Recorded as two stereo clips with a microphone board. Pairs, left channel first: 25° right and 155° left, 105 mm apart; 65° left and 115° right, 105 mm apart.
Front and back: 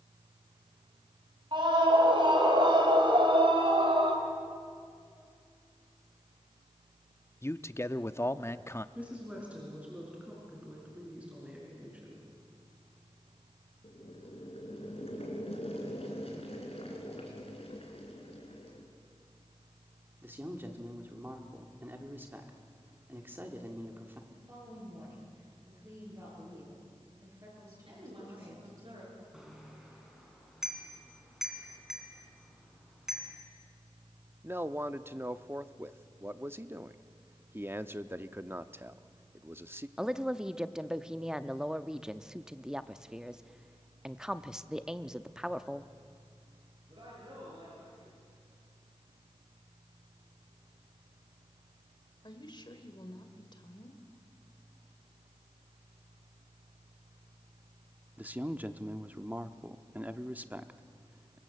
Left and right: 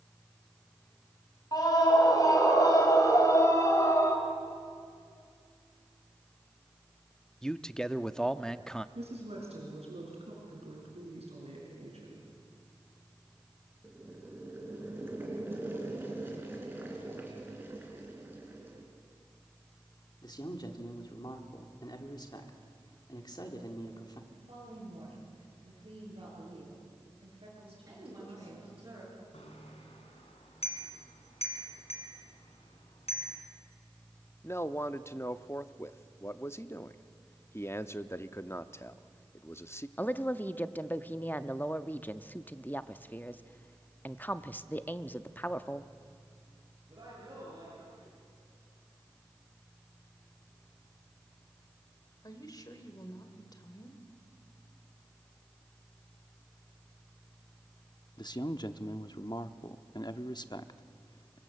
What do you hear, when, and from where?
1.5 s a scream: 120° left, 4.5 m; by 4.2 s 130° left, 3.5 m
7.4 s a man speaking: 10° right, 0.6 m
8.9 s a woman speaking: 125° right, 6.5 m
13.8 s boiling: 45° right, 3.5 m
20.2 s a man speaking: 95° left, 1.8 m
24.3 s a woman speaking: 145° right, 10 m
27.9 s a woman speaking: 165° right, 10 m
29.3 s a bicycle bell: 70° left, 4 m
34.4 s a man speaking: 110° left, 0.7 m
40.0 s a woman speaking: 85° left, 0.6 m
46.9 s a man speaking: 160° right, 9.5 m
52.2 s a woman speaking: 20° left, 1.8 m
58.2 s a man speaking: 90° left, 0.8 m